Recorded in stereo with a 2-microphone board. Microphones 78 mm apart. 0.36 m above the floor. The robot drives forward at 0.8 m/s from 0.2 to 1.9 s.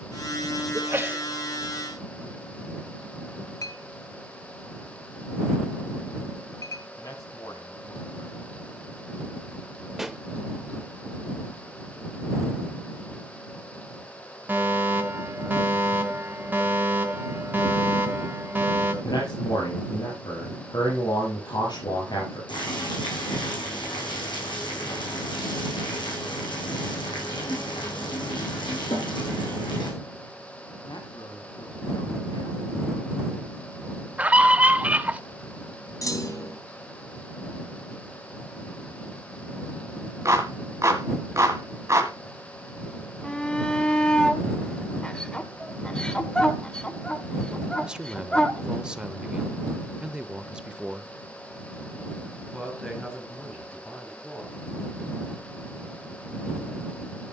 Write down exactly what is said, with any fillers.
Morning, he met her, hurrying along the Tosh walk after. Mister Lemon falls silent again, and they walk as before. But they haven't money to buy the cloth.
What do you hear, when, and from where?
0.7 s a sneeze: 30° right (ahead or behind), 1.4 m; by 1.2 s 25° right (ahead or behind), 1.6 m
3.6 s a clink: 50° left (ahead or behind), 1.2 m
7.0 s a man speaking: 50° left (ahead or behind), 3.5 m
10.0 s a pop: 5° right (ahead or behind), 0.7 m
14.5 s a fire alarm: 25° right (ahead or behind), 2 m
19.0 s a man speaking: 70° left (ahead or behind), 7.5 m
22.5 s boiling: 80° left, 7 m
28.9 s a snare drum: 85° left, 7.5 m
30.9 s a man speaking: 70° left (ahead or behind), 2.5 m
34.2 s a scream: 15° right (ahead or behind), 0.8 m
36.0 s a clunk: 45° left (ahead or behind), 2.5 m
40.2 s a clap: 40° right (ahead or behind), 2 m
43.2 s a shout: 10° left (ahead or behind), 0.8 m
47.8 s a man speaking: 10° right (ahead or behind), 1.0 m
52.5 s a man speaking: 10° left (ahead or behind), 5 m